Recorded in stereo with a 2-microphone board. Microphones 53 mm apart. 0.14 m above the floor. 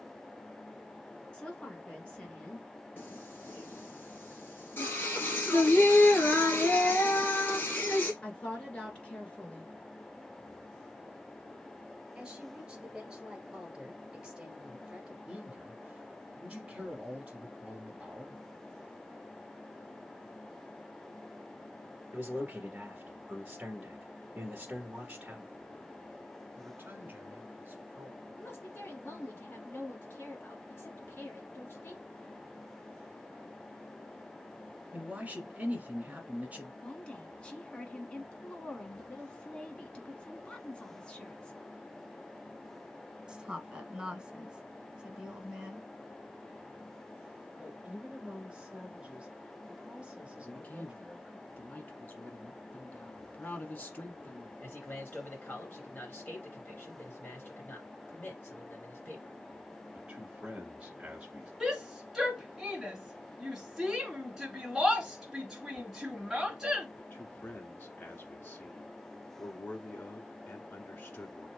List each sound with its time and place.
1.3 s a woman speaking: 20° left (ahead or behind), 2 m
3.0 s singing: 40° left (ahead or behind), 1.6 m
8.2 s a woman speaking: 20° left (ahead or behind), 2 m
12.2 s a woman speaking: 15° right (ahead or behind), 2 m
15.3 s a man speaking: 15° right (ahead or behind), 2 m
22.1 s a man speaking: 20° right (ahead or behind), 1.8 m
26.6 s a man speaking: 40° right (ahead or behind), 1.5 m
28.4 s a woman speaking: 40° left (ahead or behind), 1.8 m
34.9 s a man speaking: 30° right (ahead or behind), 1.5 m
36.8 s a woman speaking: 20° left (ahead or behind), 1.0 m
43.3 s a woman speaking: 15° right (ahead or behind), 1.4 m
47.5 s a woman speaking: 15° right (ahead or behind), 2 m
50.4 s a man speaking: 35° left (ahead or behind), 1.2 m
54.6 s a man speaking: 40° left (ahead or behind), 2.5 m
59.9 s a man speaking: 15° right (ahead or behind), 2 m
61.6 s a shout: 5° right (ahead or behind), 2 m
67.0 s a man speaking: 45° left (ahead or behind), 1.4 m